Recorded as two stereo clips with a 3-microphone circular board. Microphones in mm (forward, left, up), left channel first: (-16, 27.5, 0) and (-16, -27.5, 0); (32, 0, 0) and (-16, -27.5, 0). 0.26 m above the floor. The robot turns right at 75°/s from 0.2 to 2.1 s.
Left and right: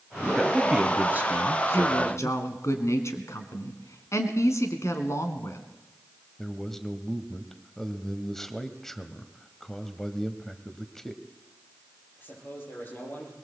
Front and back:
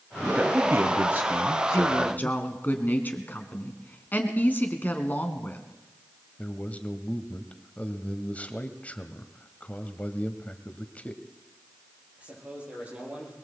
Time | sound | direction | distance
0.4 | a man speaking | straight behind | 1.2 m
1.7 | a woman speaking | 55° left | 2.5 m
6.4 | a man speaking | 15° left | 1.3 m
12.2 | a man speaking | 140° left | 8.5 m